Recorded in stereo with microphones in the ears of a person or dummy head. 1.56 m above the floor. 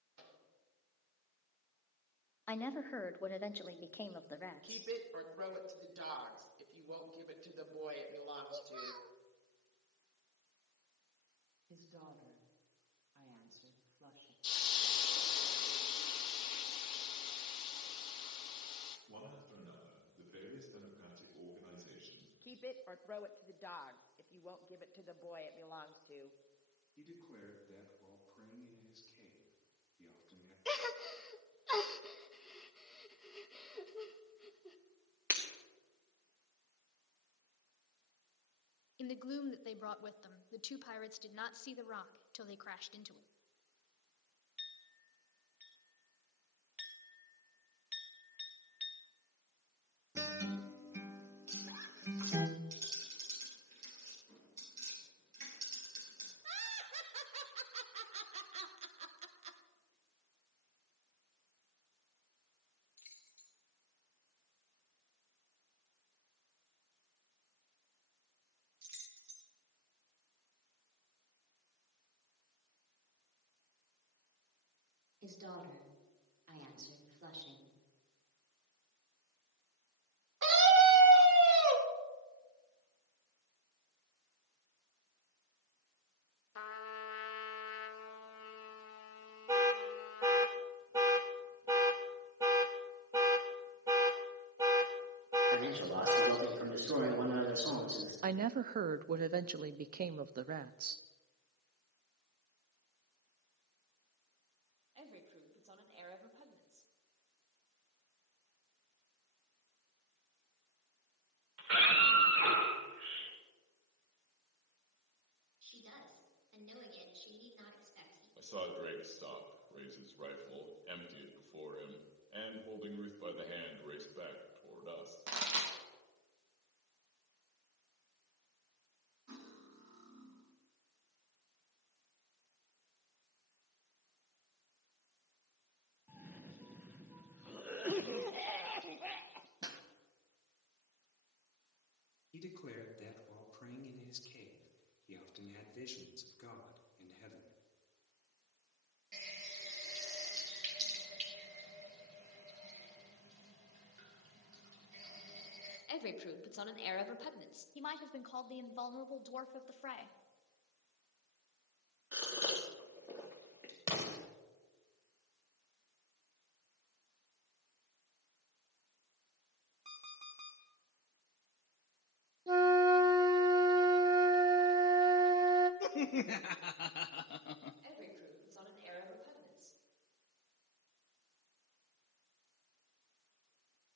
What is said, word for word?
I never heard what eventually became of the rats. Keep it or throw it to the dogs if you won't give it to the boy it belongs to. His daughter, I answered, flushing. One after another, the various democratic organizations. Keep it or throw it to the dogs if you won't give it to the boy it belongs to. He declared that while praying in his cave, he often had... In the gloom that they brought with them, the two pirates did not see the rock till they crashed into it. His daughter, I answered, flushing. From destroying one another's homes. I never heard what eventually became of the rats. I saw Drake stop, raise his rifle, empty it before him, and holding Ruth by the hand, race back toward us. He declared that while praying in his cave, he often had visions of God in heaven. Every prude puts on an air of repugnance. He might have been called the invulnerable dwarf of the fray. Every prude puts on an air of repugnance.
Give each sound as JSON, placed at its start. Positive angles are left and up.
{"t": 0.2, "sound": "a microwave", "side_deg": -70, "distance_m": 4.0}
{"t": 2.5, "sound": "a woman speaking", "side_deg": 10, "distance_m": 1.0}
{"t": 4.6, "sound": "a woman speaking", "side_deg": -85, "distance_m": 2.5}
{"t": 8.5, "sound": "a child speaking", "side_deg": -25, "distance_m": 1.1}
{"t": 11.7, "sound": "a woman speaking", "side_deg": -55, "distance_m": 1.9}
{"t": 14.4, "sound": "a hiss", "side_deg": 30, "distance_m": 1.5}
{"t": 19.1, "sound": "a man speaking", "side_deg": -75, "distance_m": 4.0}
{"t": 22.4, "sound": "a woman speaking", "side_deg": 10, "distance_m": 0.7}
{"t": 27.0, "sound": "a man speaking", "side_deg": 0, "distance_m": 2.5}
{"t": 30.6, "sound": "a gasp", "side_deg": 0, "distance_m": 1.2}
{"t": 35.3, "sound": "breaking glass", "side_deg": -10, "distance_m": 2.5}
{"t": 39.0, "sound": "a woman speaking", "side_deg": 75, "distance_m": 0.7}
{"t": 44.6, "sound": "a clink", "side_deg": -5, "distance_m": 1.3}
{"t": 50.1, "sound": "a guitar", "side_deg": -15, "distance_m": 1.2}
{"t": 51.5, "sound": "tapping", "side_deg": -45, "distance_m": 8.0}
{"t": 56.4, "sound": "laughter", "side_deg": -35, "distance_m": 1.6}
{"t": 63.0, "sound": "keys jangling", "side_deg": -10, "distance_m": 2.5}
{"t": 68.8, "sound": "keys jangling", "side_deg": -60, "distance_m": 2.0}
{"t": 75.2, "sound": "a woman speaking", "side_deg": -45, "distance_m": 3.5}
{"t": 80.4, "sound": "a scream", "side_deg": -60, "distance_m": 3.0}
{"t": 86.5, "sound": "a trumpet", "side_deg": 75, "distance_m": 0.8}
{"t": 89.5, "sound": "an alarm", "side_deg": -20, "distance_m": 1.4}
{"t": 95.5, "sound": "a man speaking", "side_deg": -80, "distance_m": 2.5}
{"t": 98.2, "sound": "a woman speaking", "side_deg": -50, "distance_m": 0.5}
{"t": 105.0, "sound": "a woman speaking", "side_deg": -35, "distance_m": 1.4}
{"t": 111.6, "sound": "a scream", "side_deg": -70, "distance_m": 6.5}
{"t": 115.6, "sound": "a woman speaking", "side_deg": -60, "distance_m": 6.5}
{"t": 118.4, "sound": "a man speaking", "side_deg": -35, "distance_m": 2.0}
{"t": 125.3, "sound": "a pop", "side_deg": -75, "distance_m": 2.0}
{"t": 129.3, "sound": "cutlery clinking", "side_deg": -55, "distance_m": 2.5}
{"t": 136.1, "sound": "a cough", "side_deg": -10, "distance_m": 0.6}
{"t": 139.6, "sound": "a pop", "side_deg": -20, "distance_m": 1.5}
{"t": 142.3, "sound": "a man speaking", "side_deg": 45, "distance_m": 1.6}
{"t": 149.1, "sound": "a running tap", "side_deg": -45, "distance_m": 2.5}
{"t": 155.9, "sound": "a woman speaking", "side_deg": 65, "distance_m": 1.6}
{"t": 157.8, "sound": "a woman speaking", "side_deg": 35, "distance_m": 1.1}
{"t": 162.1, "sound": "a gasp", "side_deg": -10, "distance_m": 3.0}
{"t": 163.9, "sound": "an explosion", "side_deg": -15, "distance_m": 2.0}
{"t": 169.8, "sound": "an alarm clock", "side_deg": -40, "distance_m": 1.9}
{"t": 172.5, "sound": "a flute", "side_deg": -20, "distance_m": 0.7}
{"t": 175.8, "sound": "laughter", "side_deg": 55, "distance_m": 0.6}
{"t": 177.8, "sound": "a woman speaking", "side_deg": -80, "distance_m": 5.5}